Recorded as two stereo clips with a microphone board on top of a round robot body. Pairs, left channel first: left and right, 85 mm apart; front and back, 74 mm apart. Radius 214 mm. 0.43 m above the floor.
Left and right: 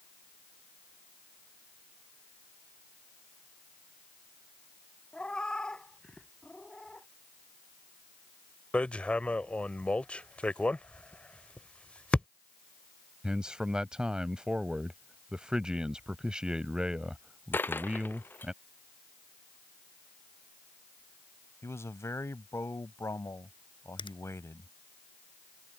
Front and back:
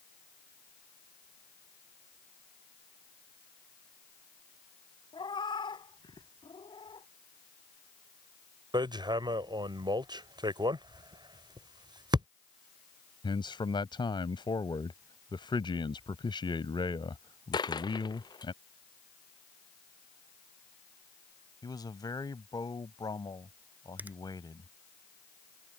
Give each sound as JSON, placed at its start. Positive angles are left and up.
{"t": 5.1, "sound": "a cat meowing", "azimuth_deg": 10}
{"t": 8.7, "sound": "hammering", "azimuth_deg": 165}
{"t": 13.2, "sound": "a man speaking", "azimuth_deg": -10}
{"t": 17.5, "sound": "a dropped coin", "azimuth_deg": 25}
{"t": 21.6, "sound": "a man speaking", "azimuth_deg": 30}
{"t": 24.0, "sound": "a finger snap", "azimuth_deg": 110}